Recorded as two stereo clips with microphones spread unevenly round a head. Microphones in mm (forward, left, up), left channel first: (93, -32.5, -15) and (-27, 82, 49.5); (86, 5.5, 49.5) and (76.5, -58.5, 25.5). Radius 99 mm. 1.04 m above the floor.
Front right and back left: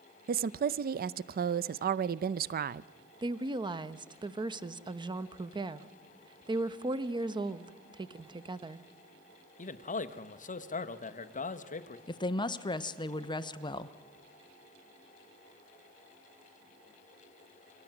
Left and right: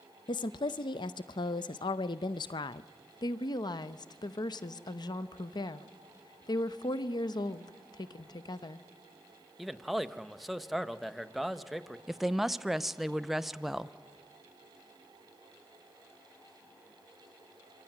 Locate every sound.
0.3 s a woman speaking: 95° left, 0.6 m
3.2 s a woman speaking: 70° left, 1.0 m
9.6 s a man speaking: 15° right, 1.2 m
12.1 s a woman speaking: 35° right, 0.9 m